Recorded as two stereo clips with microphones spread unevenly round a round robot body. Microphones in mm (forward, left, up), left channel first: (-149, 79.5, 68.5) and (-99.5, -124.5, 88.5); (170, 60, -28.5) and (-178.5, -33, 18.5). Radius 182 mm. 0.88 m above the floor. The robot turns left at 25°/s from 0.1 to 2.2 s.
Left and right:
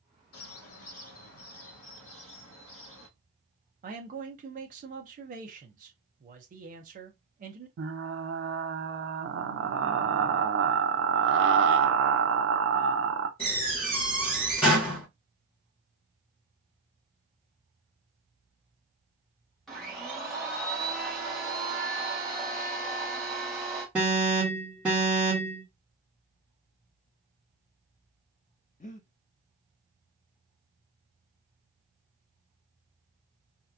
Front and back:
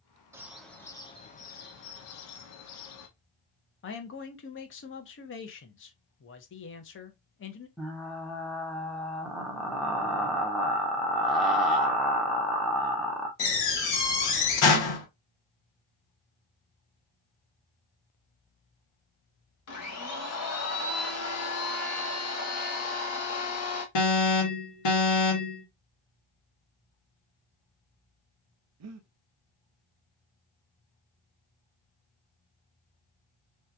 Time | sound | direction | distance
0.3 | a bird | 115° left | 0.7 m
3.8 | a man speaking | 25° right | 0.6 m
7.8 | frying | 70° right | 0.7 m
13.4 | a door slam | 30° left | 1.5 m
19.7 | a blender | 20° left | 1.1 m
23.9 | an alarm | 10° left | 1.6 m
28.8 | breathing | 160° left | 0.6 m